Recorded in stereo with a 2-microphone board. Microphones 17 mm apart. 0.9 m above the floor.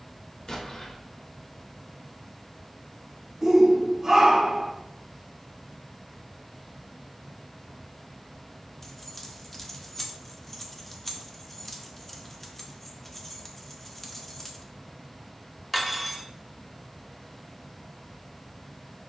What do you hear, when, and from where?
0.5 s an explosion: 45° left (ahead or behind), 1.2 m
3.4 s a shout: 35° right (ahead or behind), 1.3 m
8.8 s keys jangling: 15° left (ahead or behind), 0.8 m
15.7 s cutlery clinking: 5° right (ahead or behind), 0.9 m